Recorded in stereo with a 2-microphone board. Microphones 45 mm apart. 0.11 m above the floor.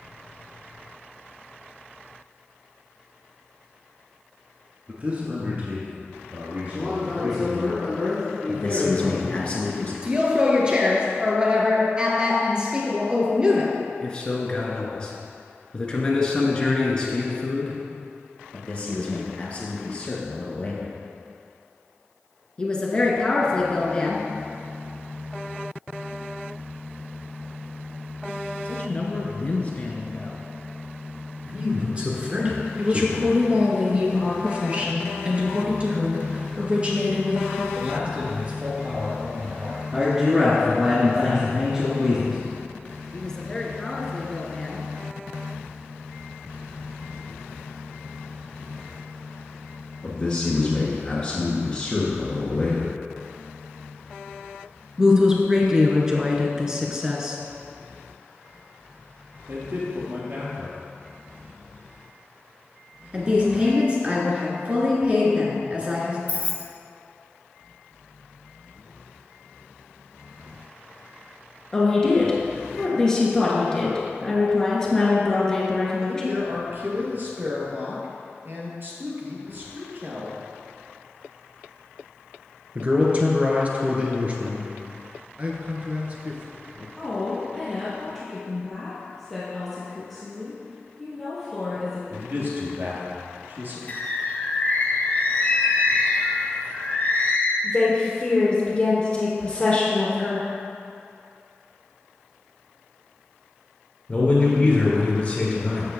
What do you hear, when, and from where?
4.9 s a man speaking: 30° right (ahead or behind), 1.8 m; by 7.7 s 40° right (ahead or behind), 3 m
6.7 s a man speaking: 5° left (ahead or behind), 3 m
8.5 s a man speaking: 30° left (ahead or behind), 1.6 m
10.0 s a woman speaking: 20° right (ahead or behind), 1.6 m
14.0 s a man speaking: 20° left (ahead or behind), 1.5 m
18.5 s a man speaking: 30° left (ahead or behind), 1.8 m
22.6 s a woman speaking: 20° left (ahead or behind), 1.4 m
28.6 s a man speaking: 35° left (ahead or behind), 1.3 m
31.5 s a man speaking: 25° right (ahead or behind), 1.9 m
32.8 s a woman speaking: 30° right (ahead or behind), 1.9 m
37.8 s a man speaking: 30° right (ahead or behind), 2.0 m
39.9 s a man speaking: 15° right (ahead or behind), 1.8 m
43.1 s a woman speaking: 15° left (ahead or behind), 1.1 m
50.0 s a man speaking: 15° left (ahead or behind), 1.7 m
55.0 s a woman speaking: 15° right (ahead or behind), 1.1 m
59.5 s a man speaking: 50° right (ahead or behind), 3 m
63.1 s a woman speaking: 30° right (ahead or behind), 1.8 m
66.3 s keys jangling: 35° left (ahead or behind), 1.2 m
71.7 s a woman speaking: 15° left (ahead or behind), 1.7 m
76.1 s a man speaking: 55° right (ahead or behind), 2.0 m
82.8 s a man speaking: 30° right (ahead or behind), 1.3 m
85.4 s a man speaking: 35° right (ahead or behind), 1.3 m
87.0 s a woman speaking: 5° left (ahead or behind), 2.5 m
92.1 s a man speaking: 50° right (ahead or behind), 2.5 m
93.9 s a bird: 40° left (ahead or behind), 1.4 m
97.6 s a woman speaking: 20° left (ahead or behind), 2 m
104.1 s a man speaking: 30° left (ahead or behind), 2.5 m